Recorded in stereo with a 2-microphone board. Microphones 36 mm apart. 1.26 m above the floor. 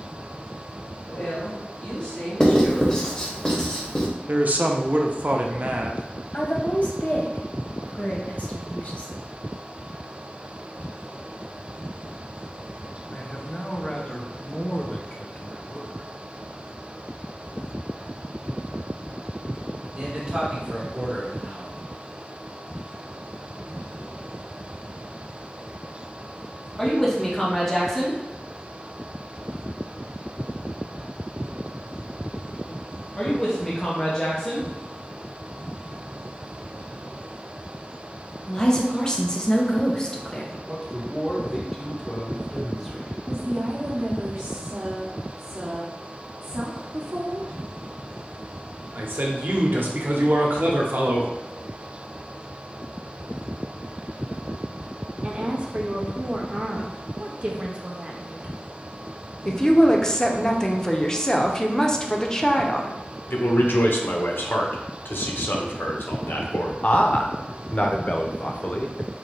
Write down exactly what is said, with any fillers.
Well, you seem sure. There are some who would have thought him mad. Are the boys big? queried Esther anxiously. I have now rather more than kept my word. They had been talking for a quarter of an hour. Are you with me, Comrade Jackson? Are you with me, Comrade Jackson? Eliza Parsons is no ghost, declared. What the War of eighteen twelve demonstrated. Was the island ever so, so, sunk before? I said you just because you are a clever fellow. And as for your poor arm, what difference will that make? If you will accept nothing for yourself, you must for the child. It will rejoice my wife's heart to see son of hers on that board. Ah, nodded Bella thoughtfully.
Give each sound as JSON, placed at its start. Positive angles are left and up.
{"t": 1.1, "sound": "a woman speaking", "side_deg": 45, "distance_m": 1.7}
{"t": 2.4, "sound": "writing", "side_deg": 15, "distance_m": 1.1}
{"t": 4.3, "sound": "a man speaking", "side_deg": -45, "distance_m": 0.6}
{"t": 6.3, "sound": "a woman speaking", "side_deg": 55, "distance_m": 0.7}
{"t": 13.1, "sound": "a man speaking", "side_deg": 25, "distance_m": 0.7}
{"t": 19.9, "sound": "a man speaking", "side_deg": -30, "distance_m": 1.4}
{"t": 26.8, "sound": "a woman speaking", "side_deg": 5, "distance_m": 1.2}
{"t": 33.2, "sound": "a woman speaking", "side_deg": 15, "distance_m": 0.8}
{"t": 38.5, "sound": "a woman speaking", "side_deg": 20, "distance_m": 0.8}
{"t": 40.7, "sound": "a man speaking", "side_deg": 0, "distance_m": 1.4}
{"t": 43.3, "sound": "a woman speaking", "side_deg": -60, "distance_m": 0.8}
{"t": 49.0, "sound": "a man speaking", "side_deg": -65, "distance_m": 0.8}
{"t": 55.2, "sound": "a woman speaking", "side_deg": -30, "distance_m": 0.7}
{"t": 59.5, "sound": "a woman speaking", "side_deg": 20, "distance_m": 0.5}
{"t": 63.3, "sound": "a man speaking", "side_deg": 85, "distance_m": 0.8}
{"t": 66.8, "sound": "a man speaking", "side_deg": 40, "distance_m": 0.5}